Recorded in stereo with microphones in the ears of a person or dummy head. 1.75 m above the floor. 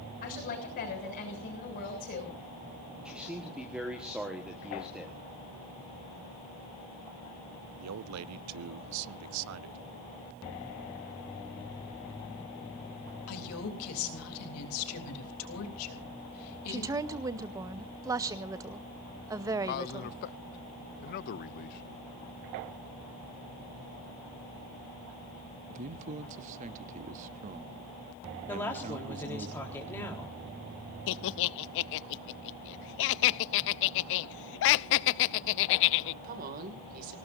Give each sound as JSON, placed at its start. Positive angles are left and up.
{"t": 0.2, "sound": "a woman speaking", "side_deg": 45, "distance_m": 7.5}
{"t": 3.0, "sound": "a man speaking", "side_deg": -5, "distance_m": 1.5}
{"t": 7.8, "sound": "a man speaking", "side_deg": -85, "distance_m": 0.6}
{"t": 13.3, "sound": "a woman speaking", "side_deg": 80, "distance_m": 3.5}
{"t": 16.7, "sound": "a woman speaking", "side_deg": -15, "distance_m": 0.9}
{"t": 19.6, "sound": "a man speaking", "side_deg": 50, "distance_m": 0.6}
{"t": 25.7, "sound": "a man speaking", "side_deg": -35, "distance_m": 0.8}
{"t": 28.5, "sound": "a woman speaking", "side_deg": 15, "distance_m": 4.0}
{"t": 31.1, "sound": "laughter", "side_deg": 65, "distance_m": 0.5}
{"t": 36.2, "sound": "a woman speaking", "side_deg": -45, "distance_m": 2.5}